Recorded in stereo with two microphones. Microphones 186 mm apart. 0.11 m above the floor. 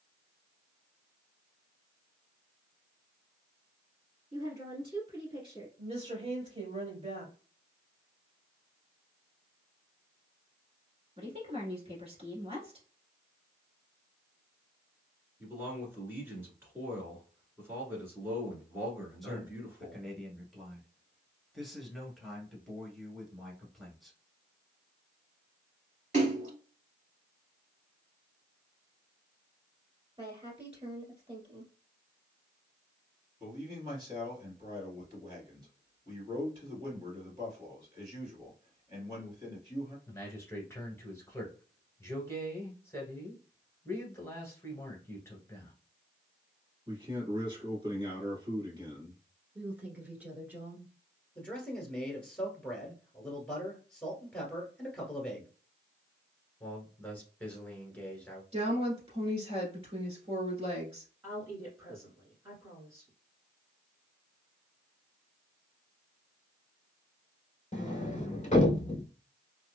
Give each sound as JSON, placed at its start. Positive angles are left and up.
{"t": 4.3, "sound": "a woman speaking", "side_deg": -30, "distance_m": 1.3}
{"t": 5.8, "sound": "a woman speaking", "side_deg": -35, "distance_m": 1.9}
{"t": 11.2, "sound": "a woman speaking", "side_deg": -35, "distance_m": 1.4}
{"t": 15.4, "sound": "a man speaking", "side_deg": -15, "distance_m": 1.4}
{"t": 19.2, "sound": "a man speaking", "side_deg": 0, "distance_m": 1.2}
{"t": 26.1, "sound": "a splash", "side_deg": -40, "distance_m": 1.9}
{"t": 30.2, "sound": "a woman speaking", "side_deg": -35, "distance_m": 1.8}
{"t": 33.4, "sound": "a man speaking", "side_deg": -25, "distance_m": 2.0}
{"t": 40.1, "sound": "a man speaking", "side_deg": 15, "distance_m": 1.2}
{"t": 46.9, "sound": "a man speaking", "side_deg": -25, "distance_m": 1.5}
{"t": 49.5, "sound": "a woman speaking", "side_deg": -10, "distance_m": 1.1}
{"t": 51.4, "sound": "a man speaking", "side_deg": 10, "distance_m": 1.3}
{"t": 56.6, "sound": "a man speaking", "side_deg": 10, "distance_m": 1.2}
{"t": 58.5, "sound": "a woman speaking", "side_deg": -35, "distance_m": 1.5}
{"t": 61.2, "sound": "a woman speaking", "side_deg": -15, "distance_m": 1.8}
{"t": 67.7, "sound": "a sliding door", "side_deg": 40, "distance_m": 0.6}